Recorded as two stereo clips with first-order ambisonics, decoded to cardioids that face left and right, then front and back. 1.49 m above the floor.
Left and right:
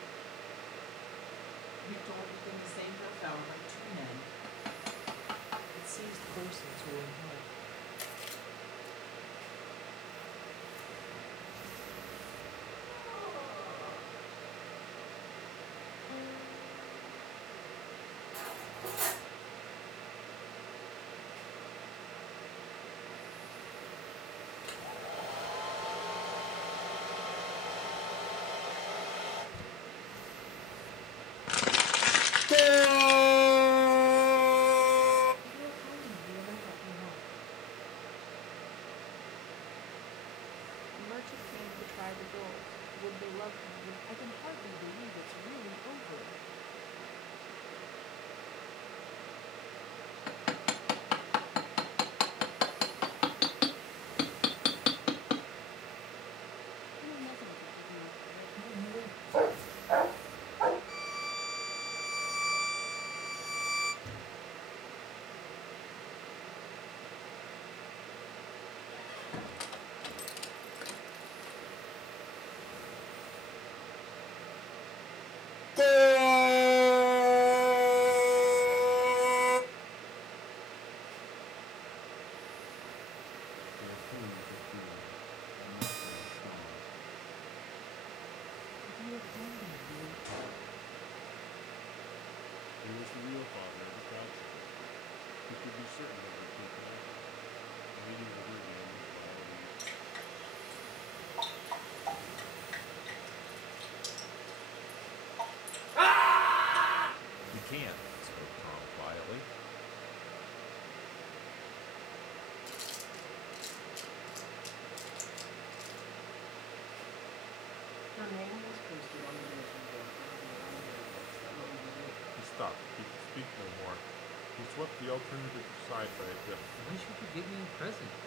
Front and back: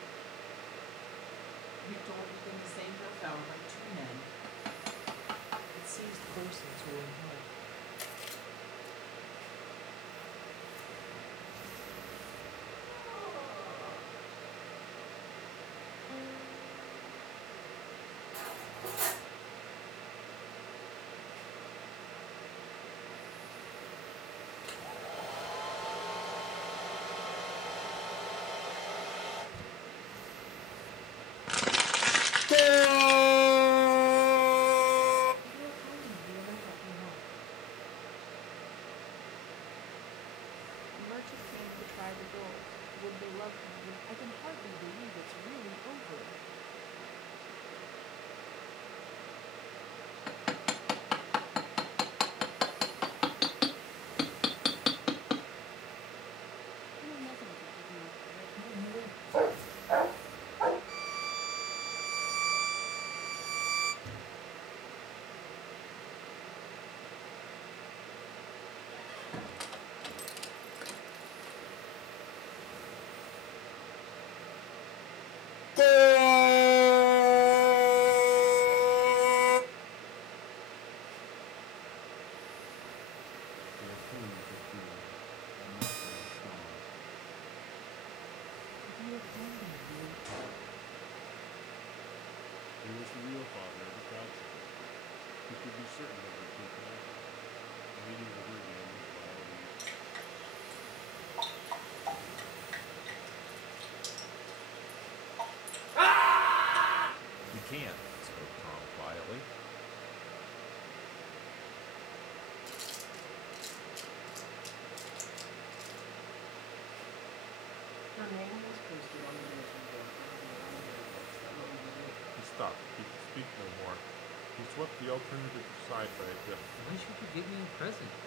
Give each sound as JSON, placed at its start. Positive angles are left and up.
{"t": 1.8, "sound": "a woman speaking", "azimuth_deg": 125, "distance_m": 4.0}
{"t": 4.4, "sound": "hammering", "azimuth_deg": 160, "distance_m": 2.0}
{"t": 5.8, "sound": "a woman speaking", "azimuth_deg": -160, "distance_m": 1.6}
{"t": 8.0, "sound": "chewing", "azimuth_deg": 70, "distance_m": 1.9}
{"t": 12.8, "sound": "a squeak", "azimuth_deg": 165, "distance_m": 6.0}
{"t": 16.1, "sound": "a guitar", "azimuth_deg": 90, "distance_m": 0.8}
{"t": 18.3, "sound": "cutlery clinking", "azimuth_deg": -165, "distance_m": 2.5}
{"t": 24.6, "sound": "a hair dryer", "azimuth_deg": 115, "distance_m": 4.5}
{"t": 29.5, "sound": "crumpling", "azimuth_deg": 100, "distance_m": 0.7}
{"t": 32.5, "sound": "a shout", "azimuth_deg": 40, "distance_m": 0.9}
{"t": 35.4, "sound": "a woman speaking", "azimuth_deg": -150, "distance_m": 2.0}
{"t": 41.0, "sound": "a woman speaking", "azimuth_deg": -140, "distance_m": 1.0}
{"t": 44.1, "sound": "a woman speaking", "azimuth_deg": 130, "distance_m": 0.7}
{"t": 50.3, "sound": "hammering", "azimuth_deg": 75, "distance_m": 1.2}
{"t": 57.0, "sound": "a woman speaking", "azimuth_deg": 85, "distance_m": 0.6}
{"t": 58.6, "sound": "a dog barking", "azimuth_deg": -145, "distance_m": 2.0}
{"t": 60.9, "sound": "a violin", "azimuth_deg": 155, "distance_m": 0.7}
{"t": 64.0, "sound": "a thud", "azimuth_deg": -175, "distance_m": 3.5}
{"t": 68.9, "sound": "a squeak", "azimuth_deg": 110, "distance_m": 1.1}
{"t": 75.8, "sound": "a shout", "azimuth_deg": 15, "distance_m": 1.1}
{"t": 83.8, "sound": "a man speaking", "azimuth_deg": 105, "distance_m": 1.5}
{"t": 85.8, "sound": "a guitar", "azimuth_deg": -145, "distance_m": 0.6}
{"t": 88.9, "sound": "a woman speaking", "azimuth_deg": 170, "distance_m": 0.7}
{"t": 90.2, "sound": "a gunshot", "azimuth_deg": 100, "distance_m": 2.5}
{"t": 92.8, "sound": "a man speaking", "azimuth_deg": 75, "distance_m": 0.7}
{"t": 99.8, "sound": "dripping", "azimuth_deg": 155, "distance_m": 4.0}
{"t": 106.0, "sound": "a scream", "azimuth_deg": -170, "distance_m": 2.0}
{"t": 107.5, "sound": "a man speaking", "azimuth_deg": 80, "distance_m": 0.7}
{"t": 112.7, "sound": "chewing", "azimuth_deg": 120, "distance_m": 2.0}
{"t": 118.2, "sound": "a woman speaking", "azimuth_deg": 175, "distance_m": 2.5}
{"t": 122.4, "sound": "a man speaking", "azimuth_deg": 150, "distance_m": 1.0}
{"t": 126.8, "sound": "a man speaking", "azimuth_deg": 15, "distance_m": 1.5}